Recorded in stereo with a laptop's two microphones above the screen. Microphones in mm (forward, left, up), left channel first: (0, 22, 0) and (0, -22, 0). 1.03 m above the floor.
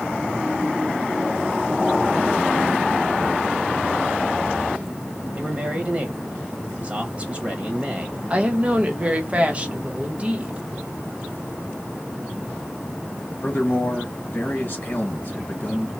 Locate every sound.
5.3 s a man speaking: 30° right (ahead or behind), 0.8 m
8.3 s a woman speaking: 30° right (ahead or behind), 1.0 m
13.4 s a man speaking: 40° left (ahead or behind), 1.7 m